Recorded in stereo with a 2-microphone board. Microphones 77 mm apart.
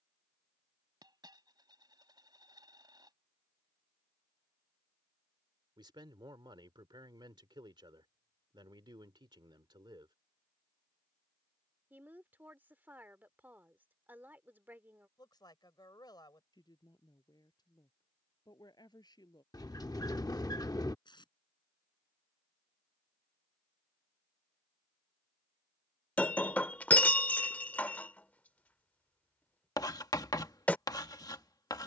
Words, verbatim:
We spend more money preparing men to kill each other than we do in teaching them to live. He moved towards the fire but paused. A light was breaking. Looks like a gorilla with... She did not know where to look, but wherever she looked...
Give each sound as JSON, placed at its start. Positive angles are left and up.
{"t": 1.0, "sound": "a dropped coin", "side_deg": -65}
{"t": 5.8, "sound": "a man speaking", "side_deg": -80}
{"t": 11.9, "sound": "a woman speaking", "side_deg": -25}
{"t": 15.2, "sound": "a woman speaking", "side_deg": 65}
{"t": 16.5, "sound": "a woman speaking", "side_deg": 60}
{"t": 19.5, "sound": "a sliding door", "side_deg": 55}
{"t": 21.1, "sound": "tape being pulled", "side_deg": 75}
{"t": 26.2, "sound": "breaking glass", "side_deg": 20}
{"t": 29.8, "sound": "writing", "side_deg": 55}